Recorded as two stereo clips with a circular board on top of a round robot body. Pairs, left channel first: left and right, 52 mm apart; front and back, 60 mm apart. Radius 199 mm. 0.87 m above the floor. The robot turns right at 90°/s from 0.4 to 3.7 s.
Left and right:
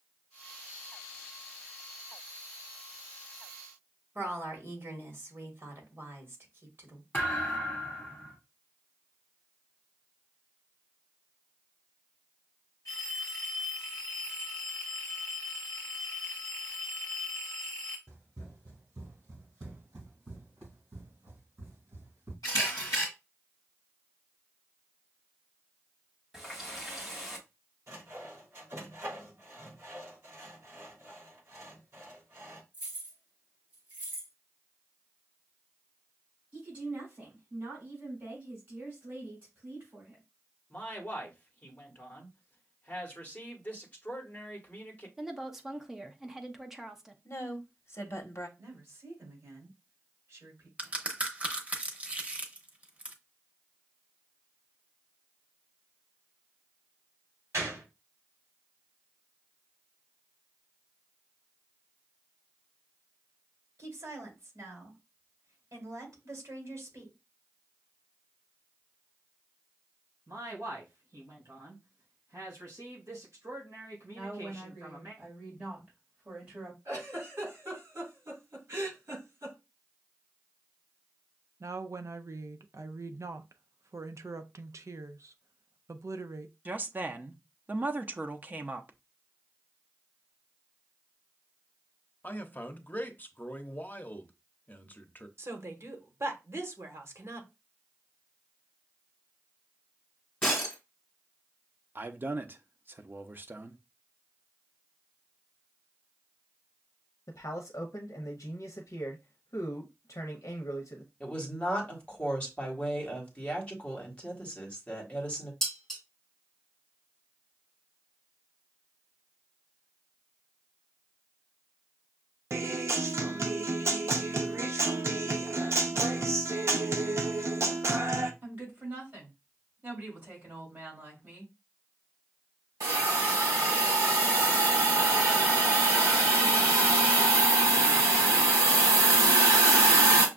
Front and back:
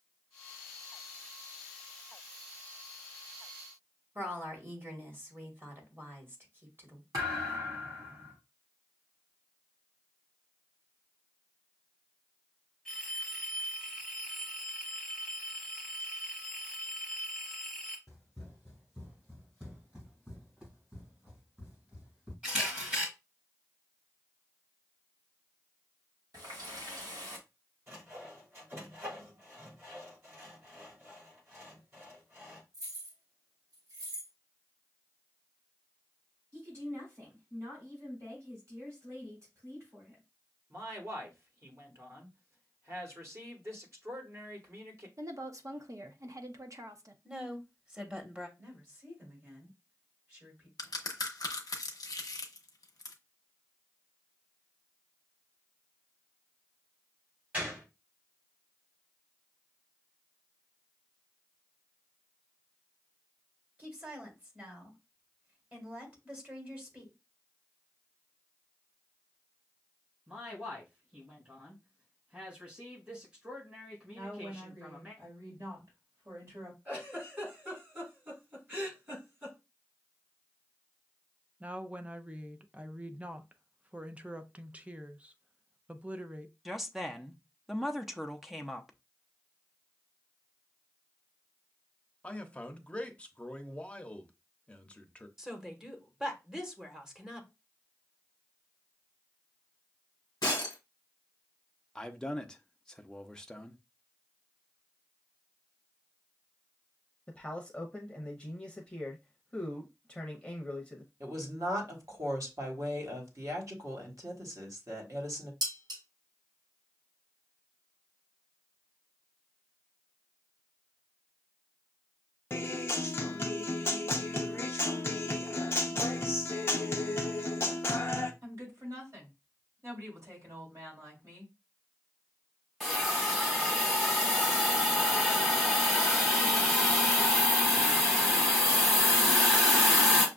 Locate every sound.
4.2 s a woman speaking: 130° right, 2.0 m
7.1 s a thud: 155° left, 0.5 m
12.8 s a phone ringing: 80° left, 0.8 m
18.1 s running footsteps: 90° right, 0.9 m; by 22.3 s 115° right, 3.5 m
22.4 s a camera shutter: 110° left, 1.1 m
26.3 s a running tap: 170° right, 1.4 m
27.9 s sawing: 130° right, 3.5 m
32.7 s keys jangling: 155° right, 1.4 m
36.5 s a woman speaking: 135° right, 3.5 m
40.7 s a man speaking: 150° left, 1.4 m
45.2 s a woman speaking: 170° right, 0.9 m
47.2 s a woman speaking: 115° left, 1.2 m
48.6 s a woman speaking: 120° right, 3 m
50.8 s a crack: 25° right, 0.7 m
57.5 s a gunshot: 120° right, 3 m
63.8 s a woman speaking: 115° right, 2.5 m
70.3 s a man speaking: 115° right, 3.5 m
74.1 s a woman speaking: 145° right, 2 m
76.8 s a giggle: 125° right, 4 m
81.6 s a woman speaking: 110° right, 0.5 m
86.7 s a woman speaking: 95° right, 0.8 m
92.2 s a man speaking: 60° left, 0.9 m
95.4 s a woman speaking: 100° right, 1.3 m
100.4 s breaking glass: 20° left, 1.0 m
102.0 s a man speaking: 75° right, 0.8 m
107.3 s a man speaking: 75° left, 0.7 m
111.2 s a woman speaking: 155° left, 1.5 m
115.6 s dishes clattering: 170° left, 0.9 m
122.5 s a guitar: 50° right, 0.5 m
128.4 s a woman speaking: 145° right, 3 m
132.8 s a hiss: 90° right, 0.7 m